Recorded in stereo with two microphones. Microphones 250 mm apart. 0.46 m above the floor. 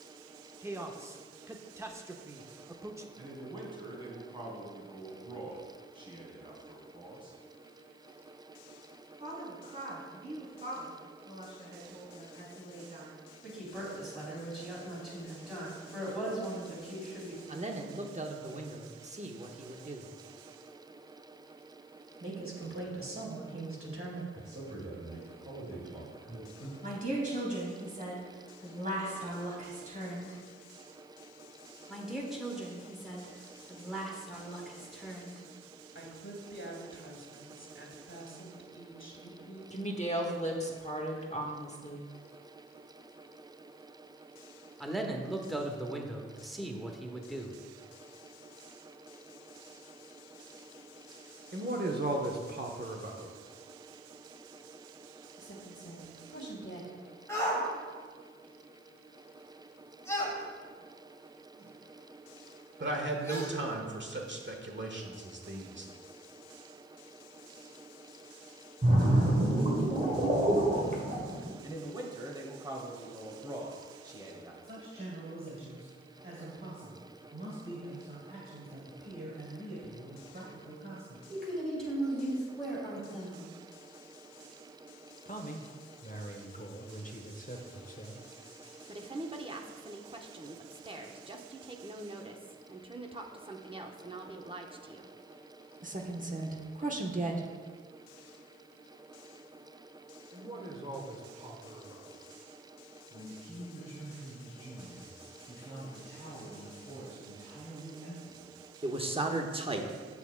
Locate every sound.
0.6 s a man speaking: 10° right (ahead or behind), 0.8 m
3.2 s a man speaking: 20° right (ahead or behind), 3 m
9.2 s a woman speaking: 25° right (ahead or behind), 3.5 m
13.4 s a woman speaking: centre (ahead or behind), 3.5 m
17.5 s a man speaking: 25° right (ahead or behind), 0.8 m
22.2 s a woman speaking: 55° right (ahead or behind), 2.5 m
24.3 s a man speaking: 55° right (ahead or behind), 2.5 m
26.8 s a woman speaking: 30° right (ahead or behind), 3 m
31.9 s a woman speaking: centre (ahead or behind), 1.6 m
36.0 s a woman speaking: 50° left (ahead or behind), 1.8 m
39.7 s a woman speaking: 25° left (ahead or behind), 1.0 m
44.8 s a man speaking: centre (ahead or behind), 1.0 m
51.5 s a man speaking: 40° right (ahead or behind), 0.9 m
55.4 s a woman speaking: 45° left (ahead or behind), 1.6 m
57.3 s a shout: 10° left (ahead or behind), 2 m
62.8 s a man speaking: 45° right (ahead or behind), 1.3 m
68.8 s a splash: 35° right (ahead or behind), 1.7 m
71.6 s a man speaking: 15° right (ahead or behind), 1.6 m
74.6 s a man speaking: 45° right (ahead or behind), 2 m
81.3 s a woman speaking: centre (ahead or behind), 3.5 m
85.2 s a man speaking: 30° left (ahead or behind), 1.1 m
88.9 s a woman speaking: 20° right (ahead or behind), 0.7 m
95.8 s a woman speaking: 30° right (ahead or behind), 0.9 m
100.3 s a man speaking: 25° right (ahead or behind), 1.4 m
103.1 s a man speaking: 30° right (ahead or behind), 3.5 m
108.8 s a man speaking: 20° right (ahead or behind), 0.8 m